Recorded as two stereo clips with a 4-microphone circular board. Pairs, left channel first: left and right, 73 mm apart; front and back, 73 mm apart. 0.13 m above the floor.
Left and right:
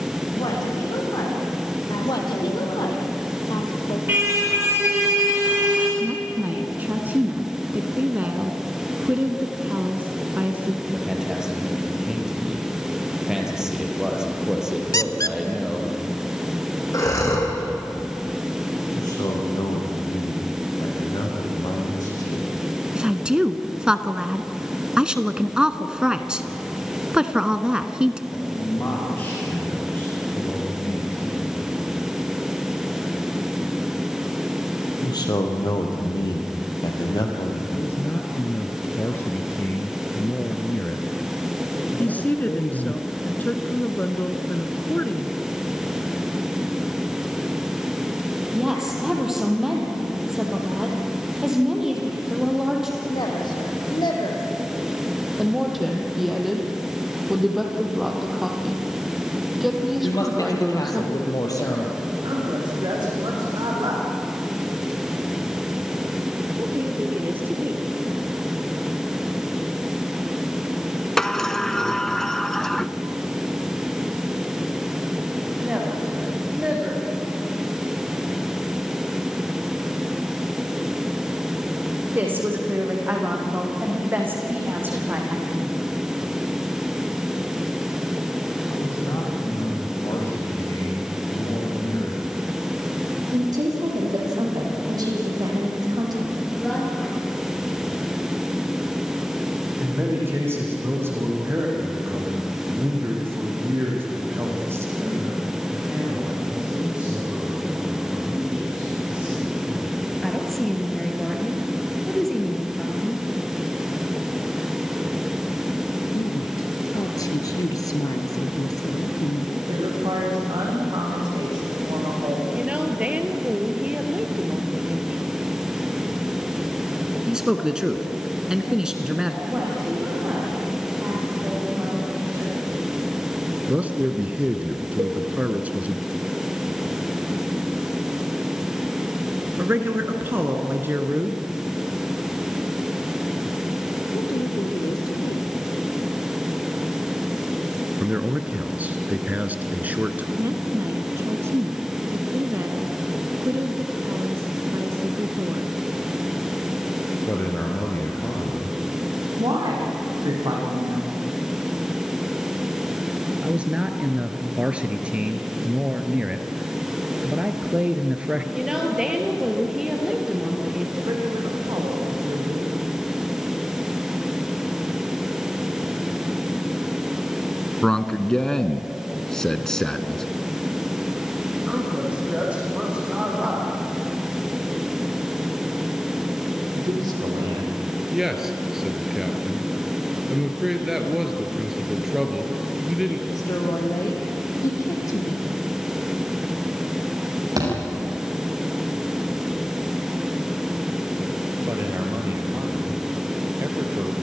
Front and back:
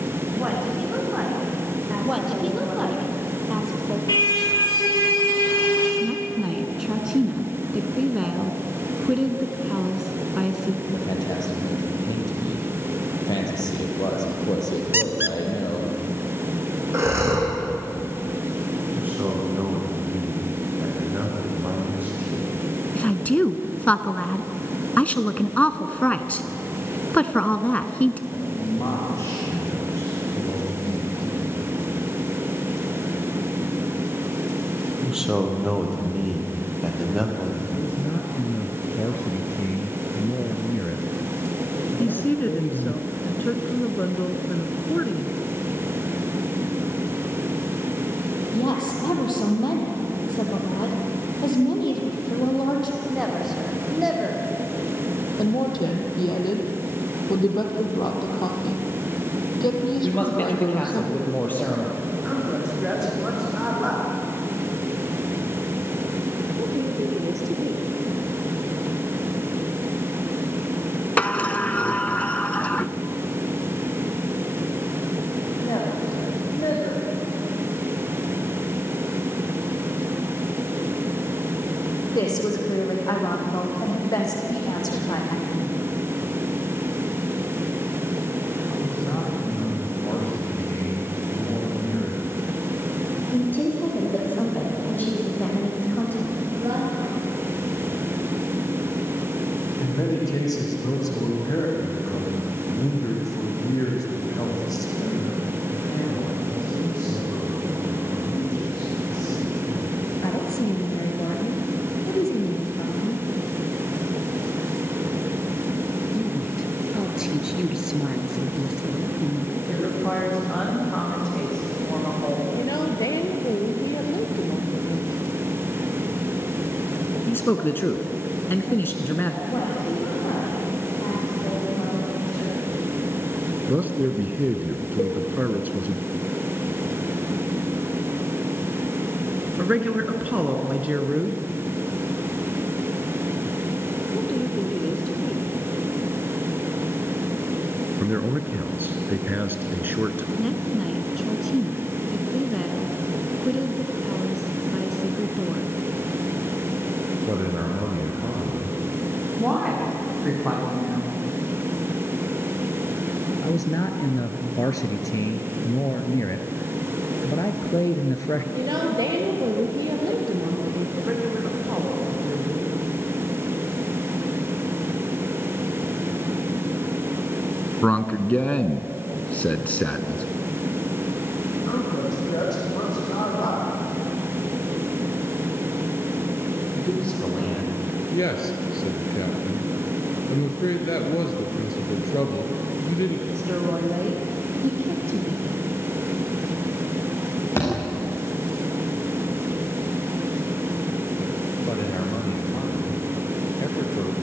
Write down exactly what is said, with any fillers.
thickly veiled, quitted the palace by a secret. Fantastic. Fantasy was what's it built, I know. So no one can another monster. If I do, thought the lad, I shall look an awful fright. But for all that, he d- Much. So no one can be and another. It's not in the castle king, nor near it. He seated himself and took from the bundle an accordion. Yes, ever so many, said the lad. As many as there were large never, never. And more ten, he added, when the butler brought the coffee. We must get to the castle with more ceremony. I'm going to stretch as much as I like. What do you think it is to do? Never, never. This was clearly ironical and best be answered by Henry. In many cases, those who inherit the color linger for years with health splendor. I don't see any Mary Barton. What does he mean from me? I'll teach you to smile for yourself. It requires uncommon taste to form a whole. You know, Danny Boone, he had lived among the Indians. He spoke the truth and finished dramatically. Thus their behavior toward the pirates was a regular Apollo, my dear Ruth. What do you think it is to be? From their own accounts, they passed a short time. Next night, Chartina, thickly veiled, quitted the palace by a secret door. But in our own Apollo. Why? Replied Lionel. I was not in the varsity team, nor near it, but I played in the fresh. You know, Daniel Boone, he had lived among the regular Apollo. Drunk again, said Sadness. I'm going to stretch as much as I like. This is the land. Yes, said the captain. I'm afraid that was the principal trouble. You didn't. Mister Roylake, he kept to me. But in our money economy, efforts are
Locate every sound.
0.3 s a woman speaking: 110° left, 7.5 m
2.0 s a woman speaking: 100° left, 4 m
4.1 s a car horn: 25° right, 5.5 m
6.0 s a woman speaking: 115° right, 1.6 m
10.9 s a man speaking: 10° right, 4 m
14.9 s a squeak: 120° left, 0.7 m
16.9 s breathing: 130° left, 6 m
18.9 s a man speaking: 115° left, 9 m
22.9 s a woman speaking: 30° right, 1.1 m
28.3 s a man speaking: 35° left, 8 m
35.0 s a man speaking: 100° left, 4 m
37.7 s a man speaking: 45° left, 1.5 m
42.0 s a woman speaking: 40° left, 1.3 m
48.5 s a woman speaking: 5° right, 5 m
53.1 s a woman speaking: 95° left, 5.5 m
55.4 s a woman speaking: straight ahead, 4 m
60.0 s a man speaking: 60° left, 4 m
62.2 s a man speaking: 100° right, 9 m
66.6 s a woman speaking: 150° right, 3.5 m
71.2 s a sliding door: 20° left, 0.6 m
75.6 s a woman speaking: 20° right, 7.5 m
82.2 s a woman speaking: 25° right, 6 m
88.7 s a man speaking: 50° left, 8 m
93.3 s a woman speaking: 65° right, 7 m
96.6 s a woman speaking: 175° left, 8 m
99.8 s a man speaking: 35° right, 5.5 m
105.0 s a man speaking: 15° right, 8.5 m
110.2 s a woman speaking: 5° left, 2.5 m
116.1 s a woman speaking: 100° left, 2.5 m
119.7 s a woman speaking: 80° right, 9 m
122.5 s a woman speaking: 20° right, 2 m
127.3 s a man speaking: 15° right, 1.4 m
129.4 s a woman speaking: 30° right, 7.5 m
133.7 s a man speaking: 140° right, 1.4 m
135.0 s a cowbell: 50° right, 3.5 m
139.6 s a man speaking: 125° right, 2 m
144.1 s a woman speaking: 70° left, 3 m
148.0 s a man speaking: 140° right, 1.3 m
150.4 s a woman speaking: 100° right, 1.4 m
157.3 s a man speaking: 145° left, 2 m
159.4 s a woman speaking: 95° right, 6.5 m
163.4 s a man speaking: 20° right, 1.8 m
168.5 s a woman speaking: 170° right, 3.5 m
171.0 s a man speaking: 115° right, 7 m
177.8 s a man speaking: 25° left, 1.1 m
181.7 s a man speaking: 15° right, 7.5 m
186.8 s a man speaking: 75° right, 5.5 m
188.1 s a man speaking: 5° right, 2 m
193.3 s a woman speaking: 130° left, 5.5 m
197.6 s a thud: 55° right, 9.5 m
201.7 s a man speaking: 35° right, 2.5 m